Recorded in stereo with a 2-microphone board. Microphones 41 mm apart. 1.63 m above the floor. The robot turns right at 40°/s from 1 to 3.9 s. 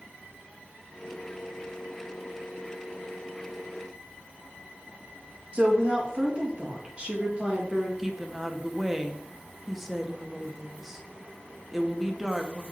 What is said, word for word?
So without further thought, she replied, "Better keep him out of the way," he said in a low voice. "It will be dark when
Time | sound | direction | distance
5.5 | a woman speaking | 25° right (ahead or behind) | 2.5 m
8.0 | a woman speaking | 10° right (ahead or behind) | 1.0 m